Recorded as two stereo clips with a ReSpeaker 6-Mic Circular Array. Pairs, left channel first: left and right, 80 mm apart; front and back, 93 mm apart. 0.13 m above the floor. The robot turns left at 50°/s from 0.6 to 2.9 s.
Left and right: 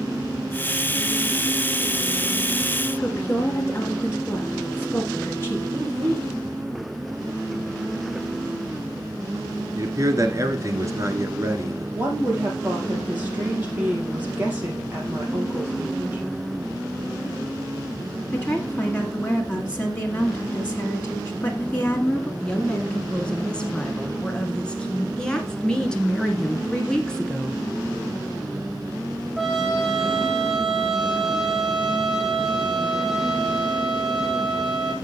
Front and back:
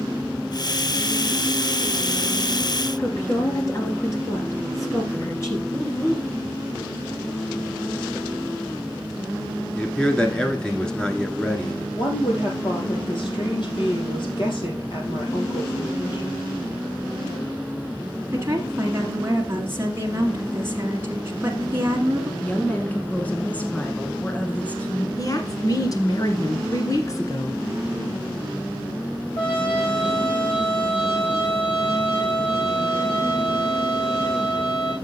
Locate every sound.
3.0 s a woman speaking: 45° left, 2.5 m
5.7 s a child speaking: 65° right, 2.5 m
9.8 s a man speaking: 75° right, 1.4 m
11.9 s a woman speaking: 25° right, 3.5 m
18.3 s a woman speaking: 140° left, 1.5 m
22.4 s a woman speaking: 40° left, 1.1 m
25.2 s a woman speaking: 15° left, 1.7 m
29.4 s a trumpet: 5° right, 2.5 m